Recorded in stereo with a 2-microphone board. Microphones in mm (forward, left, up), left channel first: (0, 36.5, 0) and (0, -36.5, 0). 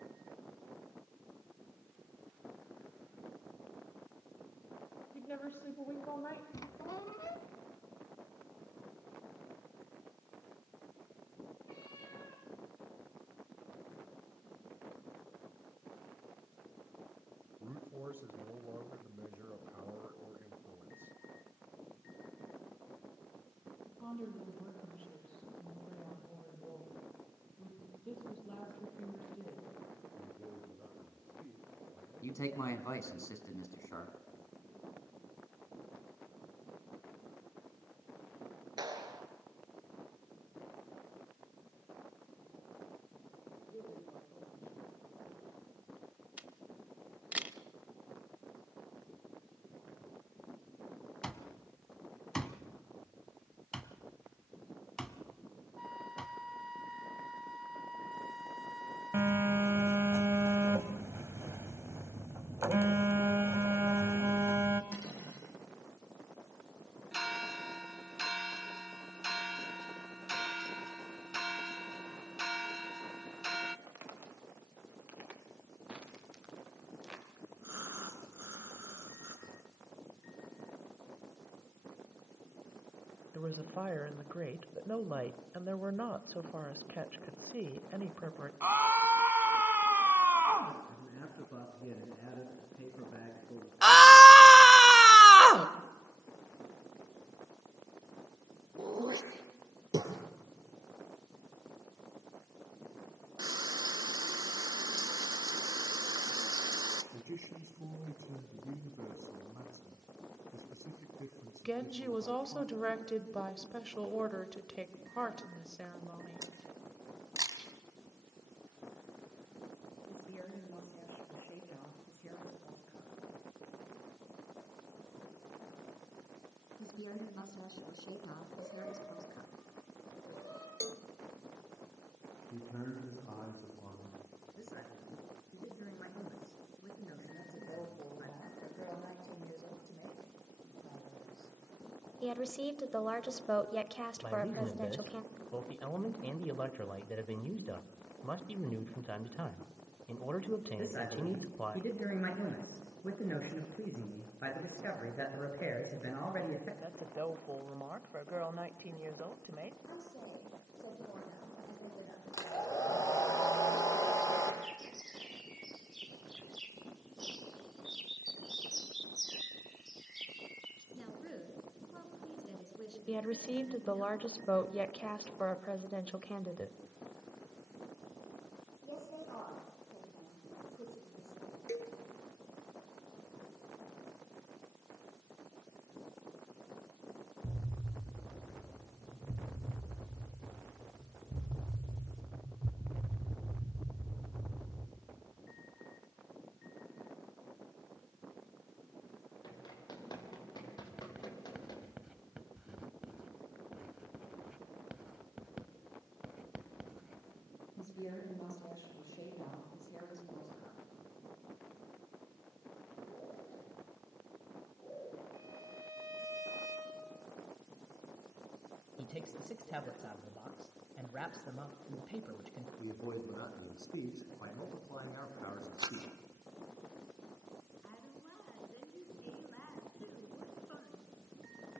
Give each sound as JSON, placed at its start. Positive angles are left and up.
{"t": 5.1, "sound": "a woman speaking", "side_deg": 25, "distance_m": 1.8}
{"t": 6.5, "sound": "a squeak", "side_deg": 60, "distance_m": 1.0}
{"t": 11.6, "sound": "a cat meowing", "side_deg": 55, "distance_m": 8.0}
{"t": 17.6, "sound": "a man speaking", "side_deg": -30, "distance_m": 1.3}
{"t": 23.9, "sound": "a woman speaking", "side_deg": 20, "distance_m": 9.0}
{"t": 30.1, "sound": "a man speaking", "side_deg": -15, "distance_m": 4.5}
{"t": 32.2, "sound": "a man speaking", "side_deg": 45, "distance_m": 2.5}
{"t": 38.8, "sound": "a clap", "side_deg": -80, "distance_m": 3.5}
{"t": 43.5, "sound": "a man speaking", "side_deg": 35, "distance_m": 8.5}
{"t": 46.4, "sound": "a camera shutter", "side_deg": -20, "distance_m": 0.9}
{"t": 51.2, "sound": "an alarm clock", "side_deg": 10, "distance_m": 1.6}
{"t": 55.8, "sound": "a flute", "side_deg": -5, "distance_m": 0.7}
{"t": 59.1, "sound": "a phone buzzing", "side_deg": -40, "distance_m": 1.8}
{"t": 64.9, "sound": "cutlery clinking", "side_deg": 25, "distance_m": 8.5}
{"t": 67.1, "sound": "a bell", "side_deg": -5, "distance_m": 0.6}
{"t": 73.9, "sound": "footsteps", "side_deg": -30, "distance_m": 5.5}
{"t": 77.4, "sound": "a splash", "side_deg": -35, "distance_m": 3.5}
{"t": 83.3, "sound": "a woman speaking", "side_deg": -20, "distance_m": 1.0}
{"t": 88.6, "sound": "a scream", "side_deg": -25, "distance_m": 2.5}
{"t": 90.9, "sound": "a man speaking", "side_deg": 30, "distance_m": 3.0}
{"t": 93.8, "sound": "a scream", "side_deg": 0, "distance_m": 0.9}
{"t": 98.8, "sound": "throat clearing", "side_deg": -80, "distance_m": 3.5}
{"t": 103.4, "sound": "frying", "side_deg": -75, "distance_m": 1.0}
{"t": 107.1, "sound": "a man speaking", "side_deg": -45, "distance_m": 3.0}
{"t": 111.6, "sound": "a woman speaking", "side_deg": 0, "distance_m": 1.4}
{"t": 116.4, "sound": "a camera shutter", "side_deg": -55, "distance_m": 2.5}
{"t": 120.1, "sound": "a woman speaking", "side_deg": 35, "distance_m": 5.5}
{"t": 126.8, "sound": "a woman speaking", "side_deg": 70, "distance_m": 3.5}
{"t": 128.6, "sound": "singing", "side_deg": 70, "distance_m": 9.5}
{"t": 130.8, "sound": "a cowbell", "side_deg": 45, "distance_m": 0.6}
{"t": 132.5, "sound": "a man speaking", "side_deg": 30, "distance_m": 9.5}
{"t": 134.6, "sound": "a man speaking", "side_deg": 45, "distance_m": 4.5}
{"t": 137.3, "sound": "a woman speaking", "side_deg": 55, "distance_m": 6.5}
{"t": 142.2, "sound": "a woman speaking", "side_deg": 0, "distance_m": 1.3}
{"t": 144.2, "sound": "a man speaking", "side_deg": 20, "distance_m": 1.5}
{"t": 150.8, "sound": "a man speaking", "side_deg": 30, "distance_m": 5.0}
{"t": 156.8, "sound": "a woman speaking", "side_deg": -25, "distance_m": 1.2}
{"t": 159.8, "sound": "a woman speaking", "side_deg": 55, "distance_m": 7.0}
{"t": 162.3, "sound": "a hair dryer", "side_deg": 55, "distance_m": 3.5}
{"t": 164.6, "sound": "a bird", "side_deg": 10, "distance_m": 3.5}
{"t": 170.9, "sound": "a woman speaking", "side_deg": 10, "distance_m": 4.5}
{"t": 173.1, "sound": "a woman speaking", "side_deg": 15, "distance_m": 1.1}
{"t": 178.8, "sound": "a woman speaking", "side_deg": 45, "distance_m": 8.5}
{"t": 181.7, "sound": "a cowbell", "side_deg": 45, "distance_m": 2.0}
{"t": 187.4, "sound": "an explosion", "side_deg": -35, "distance_m": 2.0}
{"t": 199.4, "sound": "running footsteps", "side_deg": 80, "distance_m": 7.0}
{"t": 200.8, "sound": "writing", "side_deg": -15, "distance_m": 1.6}
{"t": 207.8, "sound": "a woman speaking", "side_deg": 55, "distance_m": 9.5}
{"t": 213.1, "sound": "a zipper", "side_deg": 25, "distance_m": 9.0}
{"t": 215.3, "sound": "a violin", "side_deg": -50, "distance_m": 5.0}
{"t": 219.0, "sound": "a man speaking", "side_deg": -15, "distance_m": 1.5}
{"t": 222.8, "sound": "a man speaking", "side_deg": 60, "distance_m": 3.5}
{"t": 225.8, "sound": "a thud", "side_deg": -85, "distance_m": 2.5}
{"t": 227.8, "sound": "a woman speaking", "side_deg": 25, "distance_m": 4.5}